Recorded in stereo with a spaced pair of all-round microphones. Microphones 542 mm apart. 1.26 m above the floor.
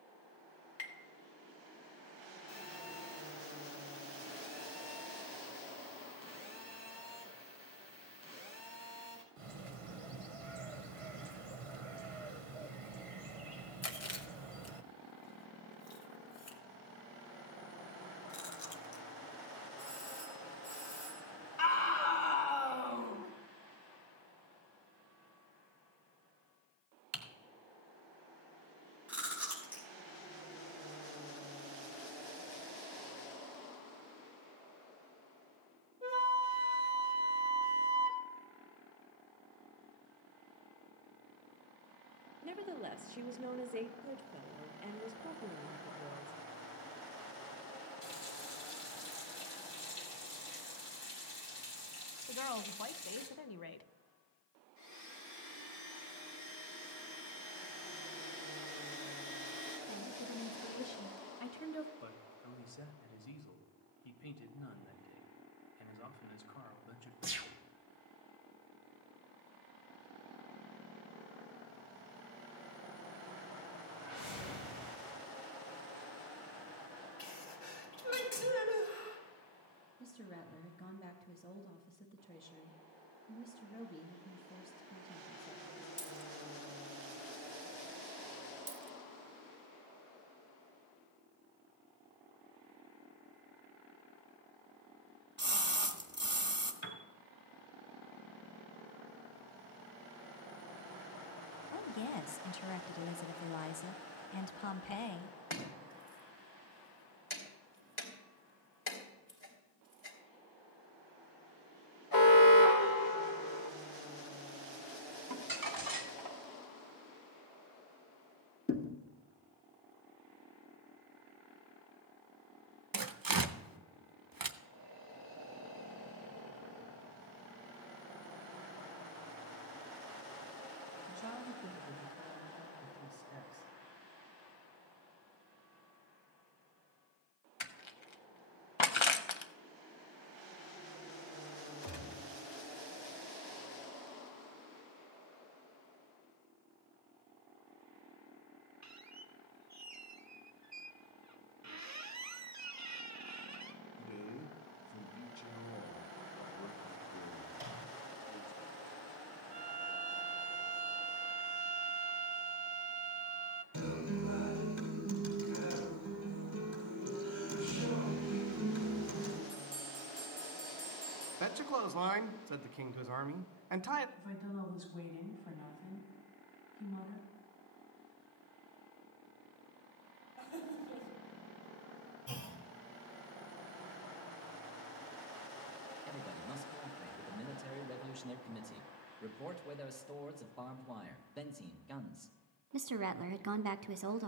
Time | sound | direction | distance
0.8 | tapping | 55° left (ahead or behind) | 1.3 m
2.5 | a phone buzzing | 30° right (ahead or behind) | 4.5 m
9.4 | a bird | 80° right | 0.8 m
13.8 | chewing | 30° left (ahead or behind) | 1.0 m
18.3 | chewing | 35° left (ahead or behind) | 1.3 m
19.8 | a doorbell | 70° left (ahead or behind) | 5 m
21.6 | a scream | 70° left (ahead or behind) | 1.5 m
27.1 | typing on a keyboard | 50° right (ahead or behind) | 1.6 m
29.1 | chewing | 5° right (ahead or behind) | 4.5 m
36.0 | a flute | 10° right (ahead or behind) | 2 m
42.4 | a woman speaking | 15° right (ahead or behind) | 0.8 m
48.0 | a running tap | 80° left | 2.5 m
52.3 | a woman speaking | 45° left (ahead or behind) | 0.6 m
54.8 | a blender | 35° left (ahead or behind) | 3 m
59.9 | a woman speaking | 25° left (ahead or behind) | 0.9 m
62.0 | a man speaking | 80° left | 1.4 m
67.2 | a gunshot | 25° right (ahead or behind) | 1.1 m
74.0 | a whoosh | 10° left (ahead or behind) | 6 m
77.2 | a sneeze | 85° left | 4 m
80.0 | a woman speaking | 20° left (ahead or behind) | 1.8 m
86.0 | a dropped coin | 55° left (ahead or behind) | 2.5 m
88.7 | a dropped coin | 40° right (ahead or behind) | 0.6 m
95.4 | a splash | 20° right (ahead or behind) | 1.3 m
96.8 | a piano | 20° left (ahead or behind) | 1.7 m
101.7 | a woman speaking | 65° left (ahead or behind) | 0.6 m
105.5 | chopping | 65° left (ahead or behind) | 2.5 m
112.1 | an alarm | 40° left (ahead or behind) | 1.5 m
115.3 | crumpling | 40° right (ahead or behind) | 1.2 m
118.7 | a thud | 25° left (ahead or behind) | 0.9 m
122.9 | tearing paper | 45° right (ahead or behind) | 0.6 m
124.6 | breathing | 75° left (ahead or behind) | 5 m
131.1 | a man speaking | 25° left (ahead or behind) | 2.0 m
137.6 | crushing | 65° left (ahead or behind) | 0.9 m
141.8 | a gunshot | 55° left (ahead or behind) | 1.4 m
148.8 | a squeak | 35° right (ahead or behind) | 0.7 m
154.0 | a man speaking | 35° left (ahead or behind) | 1.0 m
157.5 | a microwave | 85° left | 5 m
159.5 | a violin | 50° right (ahead or behind) | 0.5 m
163.7 | a guitar | 35° right (ahead or behind) | 5.5 m
169.5 | a bell | 20° right (ahead or behind) | 5 m
171.4 | a man speaking | 45° right (ahead or behind) | 0.6 m
174.2 | a woman speaking | 55° left (ahead or behind) | 6 m
180.4 | laughter | 80° left | 3.5 m
182.3 | a clunk | 30° right (ahead or behind) | 3.5 m
186.1 | a man speaking | centre (ahead or behind) | 1.4 m
192.7 | a woman speaking | 40° right (ahead or behind) | 0.5 m